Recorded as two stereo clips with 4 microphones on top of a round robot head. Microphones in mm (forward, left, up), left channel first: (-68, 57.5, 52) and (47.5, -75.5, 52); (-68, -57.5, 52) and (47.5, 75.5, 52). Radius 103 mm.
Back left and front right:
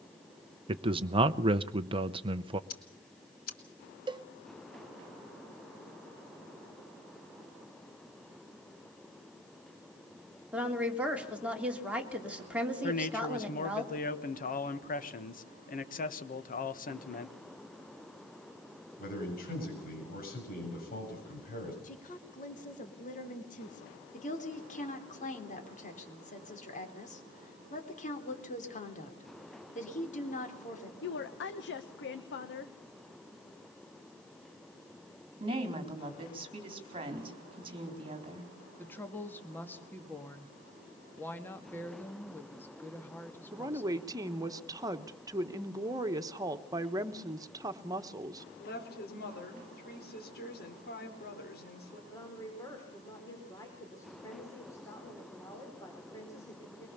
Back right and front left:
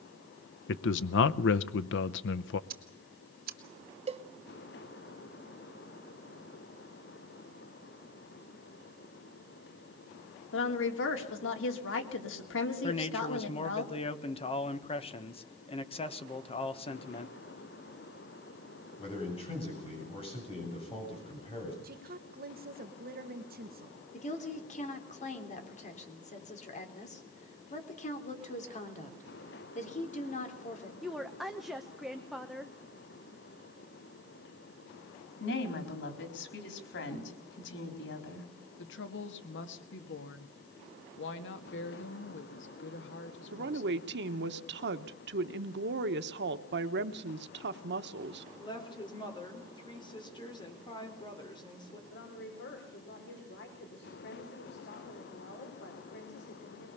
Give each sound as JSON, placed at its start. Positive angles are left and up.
{"t": 0.7, "sound": "a man speaking", "azimuth_deg": -110, "distance_m": 0.7}
{"t": 2.7, "sound": "ticking", "azimuth_deg": 90, "distance_m": 2.5}
{"t": 4.1, "sound": "a cowbell", "azimuth_deg": 5, "distance_m": 0.6}
{"t": 10.5, "sound": "a woman speaking", "azimuth_deg": -130, "distance_m": 3.0}
{"t": 12.8, "sound": "a man speaking", "azimuth_deg": 170, "distance_m": 1.4}
{"t": 19.0, "sound": "a man speaking", "azimuth_deg": 170, "distance_m": 7.5}
{"t": 21.8, "sound": "a woman speaking", "azimuth_deg": 85, "distance_m": 1.8}
{"t": 24.1, "sound": "a woman speaking", "azimuth_deg": 180, "distance_m": 3.5}
{"t": 31.0, "sound": "a woman speaking", "azimuth_deg": 140, "distance_m": 1.3}
{"t": 35.4, "sound": "a woman speaking", "azimuth_deg": -110, "distance_m": 4.0}
{"t": 38.8, "sound": "a woman speaking", "azimuth_deg": -150, "distance_m": 1.7}
{"t": 43.5, "sound": "a woman speaking", "azimuth_deg": 20, "distance_m": 1.2}
{"t": 48.6, "sound": "a woman speaking", "azimuth_deg": 165, "distance_m": 4.0}
{"t": 52.1, "sound": "a woman speaking", "azimuth_deg": -155, "distance_m": 4.0}